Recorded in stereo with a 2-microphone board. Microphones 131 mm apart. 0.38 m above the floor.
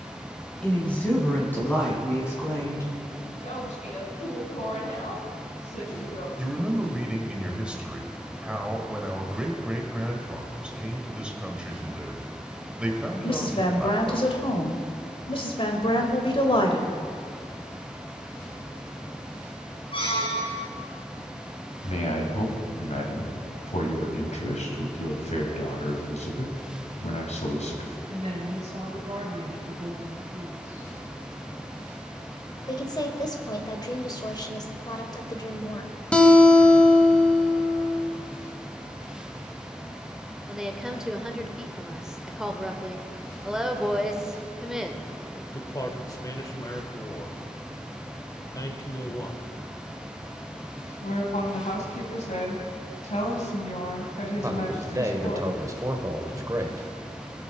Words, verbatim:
In exuberant delight, we exclaimed, "Don't be a fool, Coronel," Sissy broke in. You remember reading in your history how, when our great-great-grandfathers came to this country to live, they found... Missus Van Brandt is at home. Missus Van Brandt will be delighted. May I hope, madam, for your interest with your fair daughter Elizabeth, when I solicit. And then he saw the guardian at the golden fleece. We can say at this point that dream distortion is the product of the dream-born. When they had come to a hundred feet from us, I called roughly, "Hello, boys, come in." We fought in the Spanish-American War, nineteen oh one. Whereupon the housekeeper said, "Tell us, Senor, that His Majesty..." Today, the total is four gold. It's great.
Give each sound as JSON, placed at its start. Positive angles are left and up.
{"t": 0.6, "sound": "a woman speaking", "side_deg": 10, "distance_m": 2.0}
{"t": 3.4, "sound": "a woman speaking", "side_deg": 60, "distance_m": 3.0}
{"t": 6.4, "sound": "a man speaking", "side_deg": -5, "distance_m": 1.4}
{"t": 13.2, "sound": "a woman speaking", "side_deg": 45, "distance_m": 1.4}
{"t": 19.9, "sound": "a squeak", "side_deg": 40, "distance_m": 2.5}
{"t": 21.8, "sound": "a man speaking", "side_deg": 60, "distance_m": 2.0}
{"t": 28.1, "sound": "a woman speaking", "side_deg": -55, "distance_m": 2.5}
{"t": 32.7, "sound": "a woman speaking", "side_deg": 30, "distance_m": 1.2}
{"t": 36.1, "sound": "a guitar", "side_deg": 10, "distance_m": 0.9}
{"t": 40.5, "sound": "a woman speaking", "side_deg": -5, "distance_m": 0.9}
{"t": 45.5, "sound": "a man speaking", "side_deg": 25, "distance_m": 1.1}
{"t": 51.0, "sound": "a woman speaking", "side_deg": 65, "distance_m": 2.0}
{"t": 54.4, "sound": "a man speaking", "side_deg": -25, "distance_m": 1.2}